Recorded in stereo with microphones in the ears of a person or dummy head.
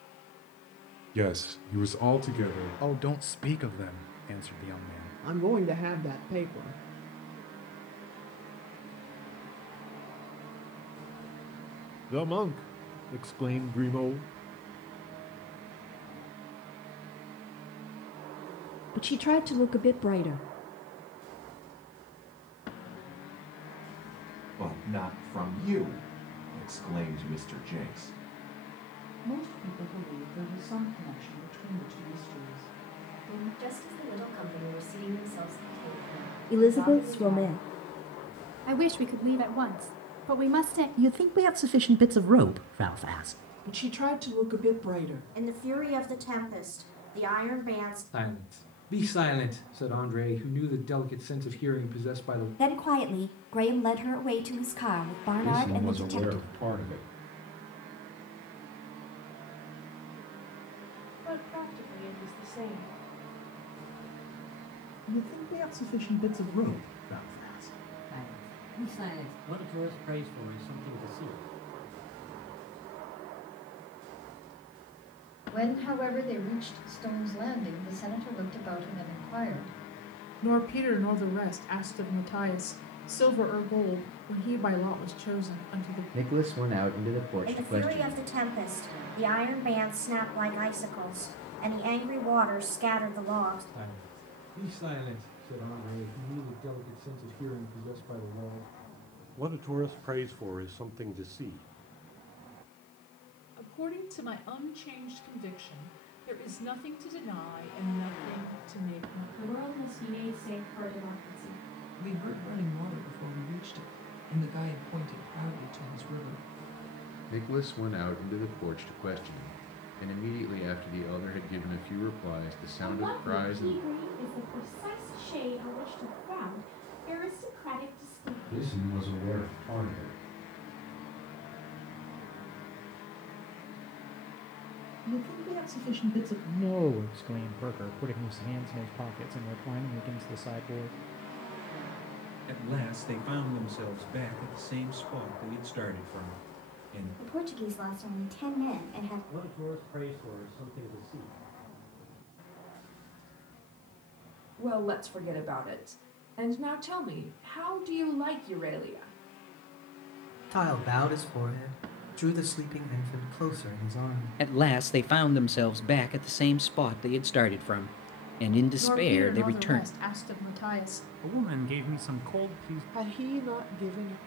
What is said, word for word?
Yes, he was altogether... Oh, don't speak of them, answered the young man. I'm going to have that paper. The monk, exclaimed Grimaud. But she tried to look a bit brighter. But not from you, exclaimed Mister Jenks. Most people believe there was some connection between the two mysteries. And just as the little company were seating themselves at the table, Elizabeth Romain. I wish we could leave at once, but we must stay. You think we have sufficient bits of rope? Ralph asked. But she tried to look a bit brighter. In the fury of the tempest, the iron bands... Silent. Be silent, said Andre, who knew the delicate sense of hearing possessed by the... Then quietly, Graham led her away to his car with Barnard and the detective. Aware of part of it. But practically it was the same. You think we have sufficient bits of rope? Ralph asked. Be silent. What a tourist prays for is something to see. When, however, they reached Stone's Landing, the senator looked about him and inquired. Nor Peter nor the rest asked of Matthias silver or gold when he by lot was chosen unto the... Nicholas went out into the porch to question. In the fury of the tempest, the iron bands snapped like icicles, and the angry waters scattered the logs. Be silent, said Andre, who knew the delicate sense of hearing possessed by the wall. What a tourist prays for is something to see. According to my unchanged conviction, there is nothing to deny and nothing to make known. The world must be made safe for democracy. We heard running water before we reached it, and the guide pointed proudly to his river. Nicholas went out into the porch to question him, and immediately after the elder had given a few replies, the sound and of cries and... is the precise shade on which to found aristocratic distinction. Listen was aware of part of it. You think we have sufficient bits of... No, exclaimed Parker, putting his hands in his pockets and reclining against the sideboard. At last they found themselves back at the same spot they had started from. And the Portuguese lost only ten men and had... What a tourist prays for is something to see. Well, let's forget about it. And now tell me, how do you like Euralia? Tile bowed his forehead, drew the sleeping infant closer in his arms. At last they found themselves back at the same spot they had started from, and in despair they returned. The rest asked of Matthias. A woman gave me some cold peas. Had he not given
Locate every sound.
1.1 s a man speaking: 40° right (ahead or behind), 0.8 m; by 2.7 s 80° left, 1.6 m
2.8 s a man speaking: 50° left (ahead or behind), 0.7 m
5.2 s a woman speaking: 40° right (ahead or behind), 0.6 m
12.1 s a man speaking: centre (ahead or behind), 0.6 m
18.9 s a woman speaking: 45° left (ahead or behind), 0.7 m
24.6 s a man speaking: 25° right (ahead or behind), 7 m
29.2 s a woman speaking: 5° right (ahead or behind), 3 m
33.6 s a woman speaking: 35° right (ahead or behind), 6 m
36.5 s a woman speaking: 15° left (ahead or behind), 0.6 m
38.7 s a woman speaking: 80° right, 0.9 m
41.0 s a man speaking: 70° right (ahead or behind), 0.6 m
43.6 s a woman speaking: 60° right (ahead or behind), 3 m
45.4 s a woman speaking: 75° right (ahead or behind), 3 m
48.1 s a man speaking: 55° left (ahead or behind), 1.9 m
52.6 s a woman speaking: 30° left (ahead or behind), 1.8 m
55.4 s a man speaking: 40° right (ahead or behind), 2.5 m
61.2 s a woman speaking: 5° right (ahead or behind), 8.5 m
65.1 s a man speaking: 70° left (ahead or behind), 1.7 m
68.1 s a man speaking: 20° right (ahead or behind), 8.5 m
69.5 s a man speaking: 55° right (ahead or behind), 4.5 m
75.5 s a woman speaking: 5° left (ahead or behind), 6 m
80.4 s a woman speaking: 55° left (ahead or behind), 1.9 m
86.1 s a man speaking: 30° right (ahead or behind), 1.0 m
87.5 s a woman speaking: 50° right (ahead or behind), 3 m
93.7 s a man speaking: 25° right (ahead or behind), 5 m
99.4 s a man speaking: 15° right (ahead or behind), 1.0 m
103.6 s a woman speaking: 55° left (ahead or behind), 1.8 m
109.3 s a woman speaking: 5° left (ahead or behind), 6 m
112.0 s a woman speaking: 40° right (ahead or behind), 3.5 m
117.3 s a man speaking: 55° left (ahead or behind), 1.2 m
122.8 s a woman speaking: 25° right (ahead or behind), 9 m
128.5 s a man speaking: 5° right (ahead or behind), 6 m
135.1 s a man speaking: 25° right (ahead or behind), 7 m
136.4 s a man speaking: 5° right (ahead or behind), 0.6 m
142.5 s a man speaking: 45° right (ahead or behind), 3.5 m
147.2 s a woman speaking: centre (ahead or behind), 4.5 m
149.3 s a man speaking: 40° right (ahead or behind), 4 m
154.6 s a woman speaking: 25° right (ahead or behind), 3.5 m
160.5 s a man speaking: 75° left (ahead or behind), 1.9 m
164.4 s a man speaking: 35° left (ahead or behind), 0.5 m
168.8 s a woman speaking: 80° left, 1.6 m
171.2 s a man speaking: 70° right (ahead or behind), 0.7 m
172.9 s a woman speaking: 30° right (ahead or behind), 1.0 m